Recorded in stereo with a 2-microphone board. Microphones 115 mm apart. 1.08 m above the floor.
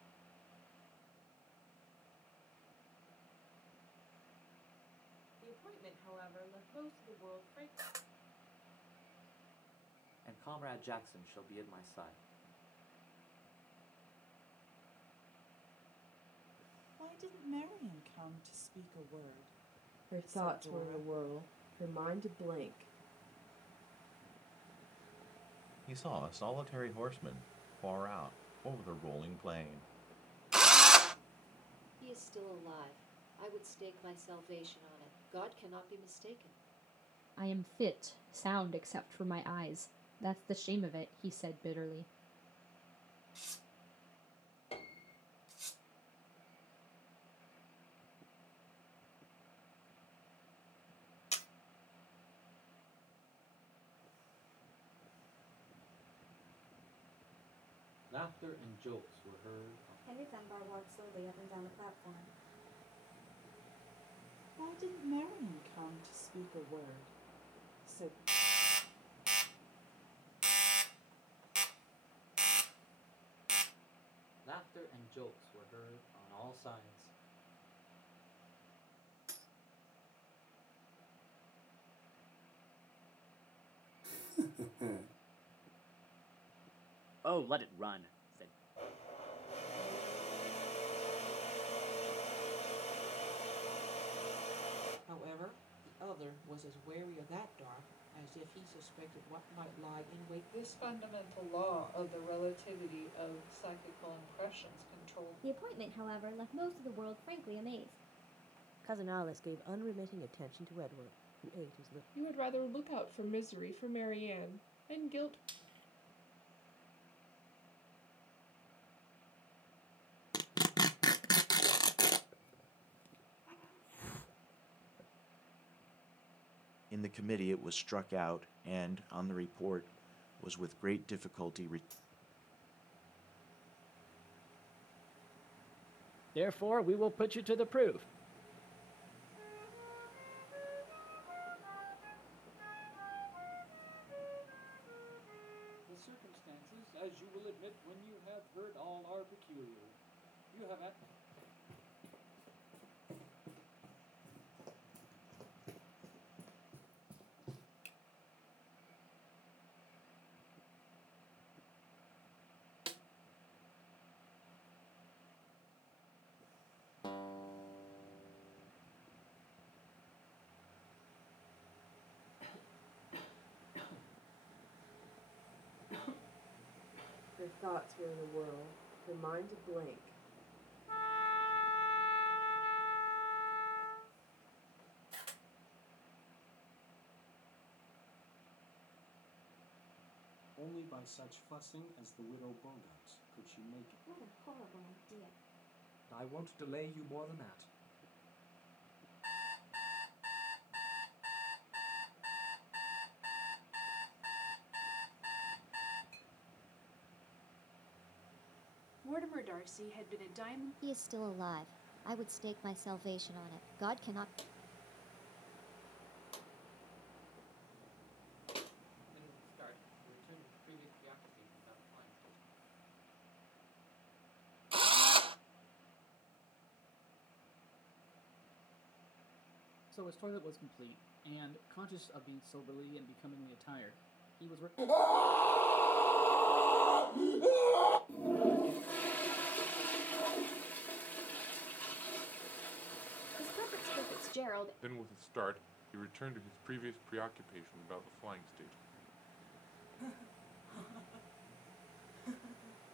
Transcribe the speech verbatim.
The appointment, however, left most of the world frightened. And Comrade Jackson shall be at my side. Why didn't Marion come to speak a word? Her thoughts were in a whirl, her mind a blank. He saw a solitary horseman far out over the rolling plain. He is still alive. I would stake my salvation on it. God cannot be mistaken. I am fit, sound except for my eyes. That's the shame of it, he said bitterly. Laughter and jokes were heard. Henry Dunbar walked slowly up and down the platform. Why didn't Marion come to speak a word? said... Laughter and jokes were heard on all sides. Oh, let it run, said. However, the other was as wary of that dark as if he suspected what might lie in wait. This fundamental law of the relativity of psychical impressions controlled. The appointment, however, left most of the world frankly amazed. Cousin Alice gave unremitting attention to Edward, who ate his lips. You would rather look out for misery for Marianne, and guilt. In the committee it was struck out, and, on the report, was with great difficulty re- Therefore, we will put you to the proof. The circumstances, as you will admit when you have heard all, are peculiar. You have at... Her thoughts were in a whirl, her mind a blank. Only by such fussing as the widow Bogarts could she make it. What a horrible idea. I won't delay you more than that. Mortimer Darcy had been a diamond. He is still alive. I would stake my salvation on it. God cannot... And start. Return to previous geography without flying. So his toilet was complete, and, conscious of being soberly and becomingly attired, he was... Re- Fitzgerald. Then with a start, he returned to his previous preoccupation about the flying station.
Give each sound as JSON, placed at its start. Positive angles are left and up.
{"t": 5.4, "sound": "a woman speaking", "side_deg": -5, "distance_m": 4.5}
{"t": 7.8, "sound": "a camera shutter", "side_deg": -30, "distance_m": 1.2}
{"t": 10.2, "sound": "a man speaking", "side_deg": 20, "distance_m": 1.7}
{"t": 17.0, "sound": "a woman speaking", "side_deg": -80, "distance_m": 1.1}
{"t": 20.1, "sound": "a woman speaking", "side_deg": -75, "distance_m": 1.5}
{"t": 25.9, "sound": "a man speaking", "side_deg": 0, "distance_m": 1.0}
{"t": 30.5, "sound": "a drill", "side_deg": -5, "distance_m": 0.6}
{"t": 32.0, "sound": "a woman speaking", "side_deg": -65, "distance_m": 3.5}
{"t": 37.4, "sound": "a woman speaking", "side_deg": -30, "distance_m": 0.5}
{"t": 43.4, "sound": "tearing paper", "side_deg": 0, "distance_m": 5.0}
{"t": 44.7, "sound": "a piano", "side_deg": 60, "distance_m": 1.2}
{"t": 51.3, "sound": "a camera shutter", "side_deg": 75, "distance_m": 1.5}
{"t": 58.1, "sound": "a man speaking", "side_deg": -65, "distance_m": 2.5}
{"t": 60.0, "sound": "a woman speaking", "side_deg": -45, "distance_m": 3.0}
{"t": 64.6, "sound": "a woman speaking", "side_deg": -75, "distance_m": 2.0}
{"t": 68.3, "sound": "a doorbell", "side_deg": -10, "distance_m": 1.2}
{"t": 74.5, "sound": "a man speaking", "side_deg": 20, "distance_m": 3.0}
{"t": 79.3, "sound": "a dropped coin", "side_deg": -30, "distance_m": 2.0}
{"t": 84.0, "sound": "laughter", "side_deg": -55, "distance_m": 2.5}
{"t": 87.2, "sound": "a man speaking", "side_deg": -25, "distance_m": 0.7}
{"t": 88.8, "sound": "a blender", "side_deg": 75, "distance_m": 2.5}
{"t": 95.1, "sound": "a woman speaking", "side_deg": -65, "distance_m": 2.5}
{"t": 100.5, "sound": "a woman speaking", "side_deg": 65, "distance_m": 3.5}
{"t": 105.4, "sound": "a woman speaking", "side_deg": -60, "distance_m": 1.2}
{"t": 108.8, "sound": "a woman speaking", "side_deg": -35, "distance_m": 0.5}
{"t": 112.2, "sound": "a woman speaking", "side_deg": 80, "distance_m": 1.5}
{"t": 115.5, "sound": "frying", "side_deg": -45, "distance_m": 0.7}
{"t": 120.3, "sound": "tearing paper", "side_deg": 35, "distance_m": 0.7}
{"t": 122.3, "sound": "a hiss", "side_deg": 15, "distance_m": 0.7}
{"t": 126.9, "sound": "a man speaking", "side_deg": 0, "distance_m": 0.7}
{"t": 131.9, "sound": "a dropped coin", "side_deg": 35, "distance_m": 4.0}
{"t": 136.3, "sound": "a man speaking", "side_deg": 10, "distance_m": 0.5}
{"t": 139.4, "sound": "a flute", "side_deg": -35, "distance_m": 4.5}
{"t": 145.9, "sound": "a man speaking", "side_deg": -70, "distance_m": 1.8}
{"t": 151.0, "sound": "running footsteps", "side_deg": -55, "distance_m": 4.5}
{"t": 157.8, "sound": "a finger snap", "side_deg": 75, "distance_m": 1.6}
{"t": 162.9, "sound": "a snare drum", "side_deg": -50, "distance_m": 1.0}
{"t": 167.0, "sound": "a guitar", "side_deg": 45, "distance_m": 0.7}
{"t": 172.4, "sound": "a cough", "side_deg": 85, "distance_m": 2.0}
{"t": 177.4, "sound": "a woman speaking", "side_deg": -25, "distance_m": 3.0}
{"t": 180.9, "sound": "a trumpet", "side_deg": 55, "distance_m": 1.7}
{"t": 185.1, "sound": "a camera shutter", "side_deg": -55, "distance_m": 3.0}
{"t": 190.6, "sound": "a man speaking", "side_deg": 55, "distance_m": 1.7}
{"t": 194.1, "sound": "a woman speaking", "side_deg": 30, "distance_m": 3.5}
{"t": 196.1, "sound": "a man speaking", "side_deg": 25, "distance_m": 1.5}
{"t": 199.2, "sound": "an alarm clock", "side_deg": -20, "distance_m": 5.0}
{"t": 206.1, "sound": "a clink", "side_deg": 25, "distance_m": 4.5}
{"t": 209.0, "sound": "a woman speaking", "side_deg": 0, "distance_m": 2.5}
{"t": 210.8, "sound": "a woman speaking", "side_deg": -35, "distance_m": 0.5}
{"t": 214.4, "sound": "a drawer", "side_deg": 50, "distance_m": 2.5}
{"t": 219.1, "sound": "a man speaking", "side_deg": -60, "distance_m": 2.5}
{"t": 224.7, "sound": "a drill", "side_deg": -50, "distance_m": 0.7}
{"t": 229.9, "sound": "a man speaking", "side_deg": 40, "distance_m": 0.8}
{"t": 234.8, "sound": "a scream", "side_deg": 20, "distance_m": 0.8}
{"t": 238.1, "sound": "a toilet flushing", "side_deg": 15, "distance_m": 0.8}
{"t": 243.4, "sound": "a woman speaking", "side_deg": 25, "distance_m": 2.0}
{"t": 244.8, "sound": "a man speaking", "side_deg": -5, "distance_m": 1.1}
{"t": 250.0, "sound": "laughter", "side_deg": 5, "distance_m": 5.5}